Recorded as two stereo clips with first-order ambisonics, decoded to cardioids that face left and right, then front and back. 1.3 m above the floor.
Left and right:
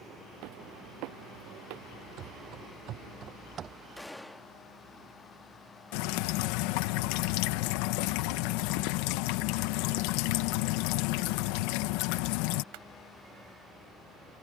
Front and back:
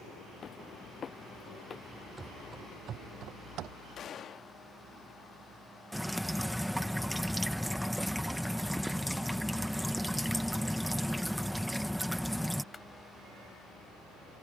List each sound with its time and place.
0.4 s footsteps: 65° right; by 2.6 s 70° right
2.2 s running footsteps: 105° right; by 3.8 s 145° right
4.0 s a gunshot: 5° left
5.9 s dripping: 90° left
12.7 s a clap: 80° right